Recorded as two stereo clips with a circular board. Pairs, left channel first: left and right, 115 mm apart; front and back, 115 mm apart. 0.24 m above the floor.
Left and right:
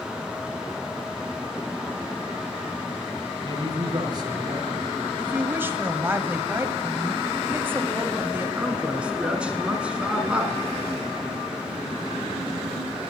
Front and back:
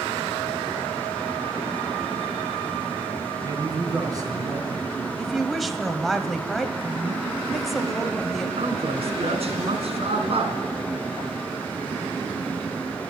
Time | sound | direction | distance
3.4 | a man speaking | 130° right | 2.5 m
5.2 | a woman speaking | 90° right | 1.0 m
8.6 | a man speaking | 170° right | 2 m